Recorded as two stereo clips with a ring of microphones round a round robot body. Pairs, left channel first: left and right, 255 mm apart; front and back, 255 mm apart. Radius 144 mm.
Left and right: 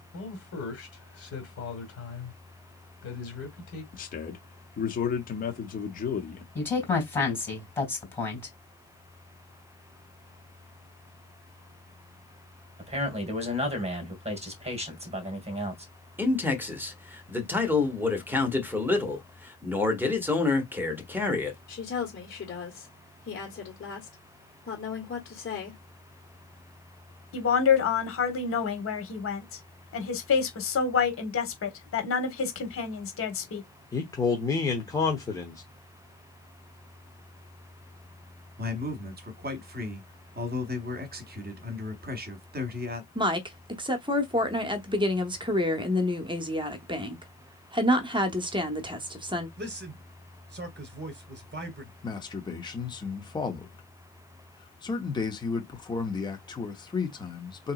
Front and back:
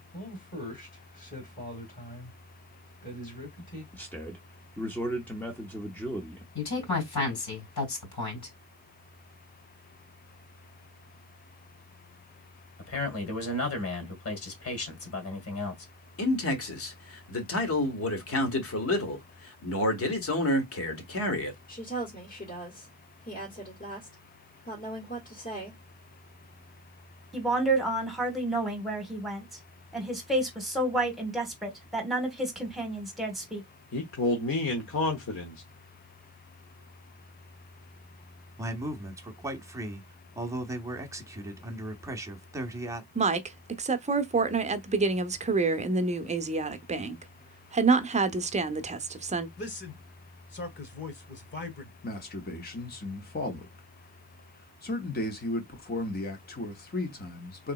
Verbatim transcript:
Hold first, said Father Time, that his reputation... Instead, he resorted to methods of agility. You take my fancy, that's the point. Apparently, there was another man who placed his patience above anything else. In Texas, the title would have counted for little, nor did its owner care to carry it. She tells me she does, he answered at last, not knowing what to say. He wandered on, hardly knowing where he went, and his face was so white and desperate that none of his companions dared speak. He told me in confidence. My movements were quite free, although they were executed under a pressure of thirty at... Mike, except for a fortnight at the beginning of his career in the New Asiatic Bank, had not had to stand the test of sun. Listen! Sarka's voice was vibrant. Masturbation soon followed. Certain days he would perform the act two or three times, but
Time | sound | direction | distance
0.1 | a man speaking | 60° left | 1.9 m
3.9 | a man speaking | 80° left | 0.7 m
6.5 | a woman speaking | 10° left | 3.5 m
12.8 | a man speaking | 25° right | 2 m
16.2 | a man speaking | 10° right | 1.5 m
21.7 | a woman speaking | 50° left | 2.0 m
27.3 | a woman speaking | 90° left | 1.4 m
33.9 | a man speaking | 15° left | 1.1 m
38.6 | a man speaking | 110° right | 1.1 m
43.1 | a woman speaking | 145° right | 0.8 m
49.6 | a man speaking | 45° right | 1.9 m
52.0 | a man speaking | 25° left | 0.9 m